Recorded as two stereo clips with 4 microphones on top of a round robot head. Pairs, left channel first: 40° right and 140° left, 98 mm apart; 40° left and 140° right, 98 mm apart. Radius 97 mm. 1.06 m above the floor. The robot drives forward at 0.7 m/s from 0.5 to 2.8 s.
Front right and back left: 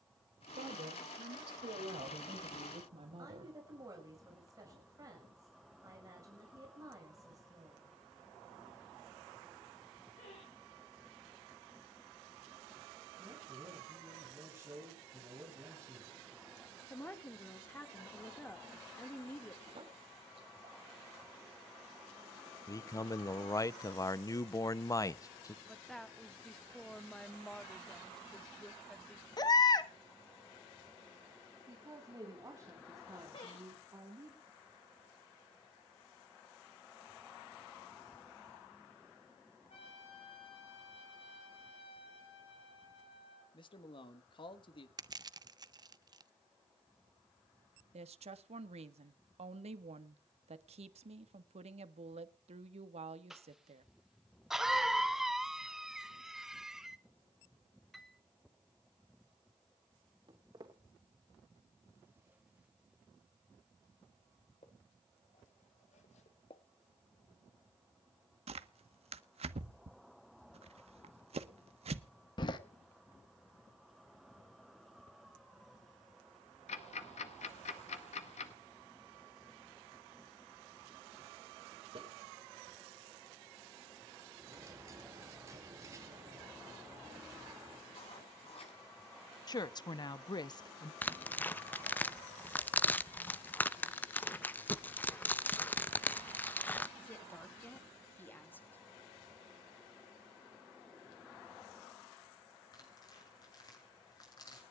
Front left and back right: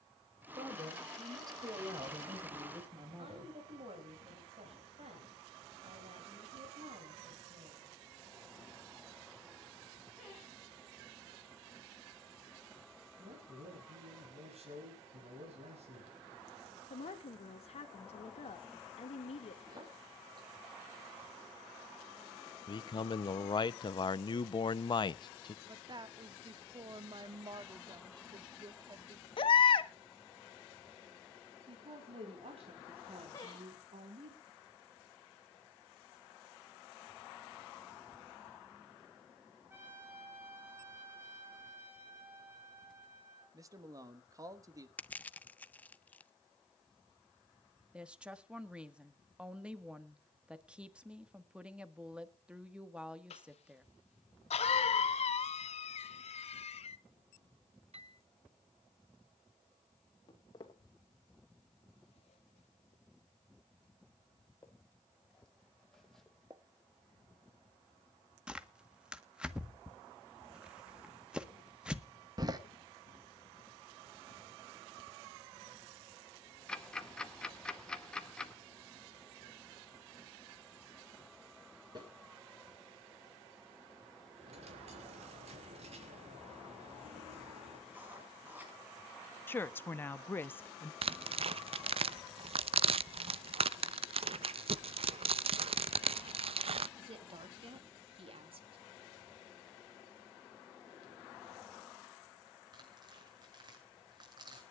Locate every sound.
0.5 s a woman speaking: 165° left, 3.5 m; by 3.5 s 170° left, 5 m
3.2 s a woman speaking: 165° right, 5 m
10.2 s laughter: 50° right, 8.5 m
13.2 s a man speaking: 155° right, 5.5 m
16.9 s a woman speaking: 30° left, 1.9 m
19.7 s a splash: 170° left, 8 m
22.7 s a man speaking: 10° left, 0.6 m
25.6 s a woman speaking: 125° right, 0.9 m
29.4 s a baby crying: 5° left, 1.1 m
31.7 s a woman speaking: 160° right, 3.5 m
33.3 s laughter: 10° right, 4 m
39.7 s a trumpet: 70° right, 6.5 m
43.5 s a man speaking: 80° right, 1.3 m
45.0 s crushing: 110° left, 0.8 m
47.9 s a woman speaking: 140° left, 1.4 m
53.3 s a cough: 50° left, 1.8 m
57.9 s a piano: 130° right, 1.4 m
60.3 s footsteps: 90° left, 2.5 m; by 66.4 s 45° right, 2.5 m
66.5 s a pop: 80° right, 0.6 m
68.5 s tearing paper: 140° left, 1.2 m
72.4 s a door slam: 85° right, 1.2 m
76.7 s ticking: 40° right, 1.8 m
82.0 s a snare drum: 175° left, 10 m
84.4 s a dropped coin: 160° right, 5 m
87.9 s writing: 65° right, 6 m
89.5 s a woman speaking: 20° right, 0.6 m
91.0 s tearing paper: 115° right, 0.7 m
97.0 s a woman speaking: 115° right, 2.5 m
102.7 s tearing paper: 90° right, 7 m